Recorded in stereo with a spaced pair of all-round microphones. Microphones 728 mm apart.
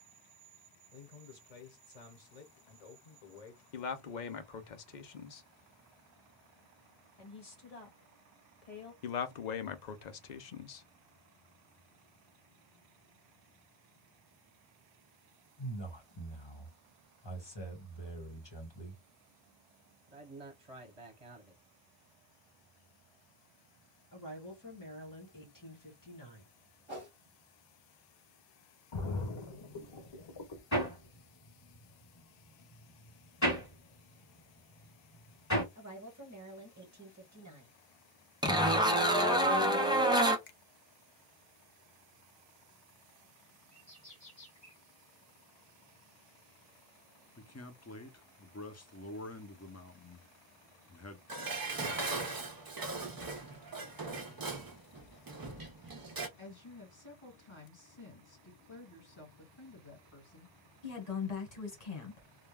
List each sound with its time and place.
0.9 s a man speaking: 55° left (ahead or behind), 1.1 m
3.7 s a man speaking: 80° left, 0.8 m
7.2 s a woman speaking: 55° left (ahead or behind), 1.1 m
9.0 s a man speaking: 70° left (ahead or behind), 0.7 m
15.6 s a man speaking: 35° left (ahead or behind), 1.4 m
20.1 s a man speaking: 45° right (ahead or behind), 0.8 m
24.1 s a woman speaking: 25° left (ahead or behind), 1.3 m
26.9 s a whoosh: 40° right (ahead or behind), 1.0 m
28.9 s a splash: 40° left (ahead or behind), 0.7 m
30.7 s hammering: 20° left (ahead or behind), 1.6 m
35.8 s a woman speaking: 25° right (ahead or behind), 1.0 m
38.4 s a zipper: 5° right (ahead or behind), 0.6 m
40.5 s a finger snap: 70° left (ahead or behind), 0.7 m
43.7 s a bird: 35° left (ahead or behind), 1.7 m
47.4 s a man speaking: 25° left (ahead or behind), 0.5 m
51.3 s dishes clattering: 35° right (ahead or behind), 0.5 m
56.4 s a woman speaking: 40° left (ahead or behind), 1.5 m
60.8 s a woman speaking: 60° left (ahead or behind), 1.4 m